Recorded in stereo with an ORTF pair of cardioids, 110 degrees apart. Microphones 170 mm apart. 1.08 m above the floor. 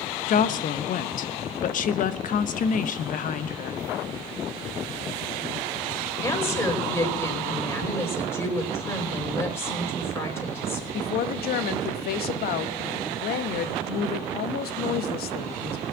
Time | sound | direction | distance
0.3 | a woman speaking | 50° left | 1.0 m
6.2 | a woman speaking | 15° left | 4.5 m
10.9 | a woman speaking | 65° left | 1.2 m